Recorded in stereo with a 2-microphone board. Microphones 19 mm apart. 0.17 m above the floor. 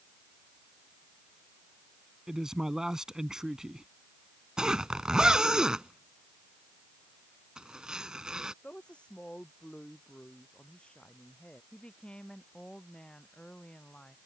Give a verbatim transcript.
It is my last entreaty. There was a small blue bruise on his shining head. He became an old man early in life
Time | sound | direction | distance
2.3 | a man speaking | 35° right (ahead or behind) | ?
4.6 | a zipper | 50° right (ahead or behind) | ?
8.6 | a woman speaking | 85° left | ?
11.7 | a woman speaking | 70° left (ahead or behind) | ?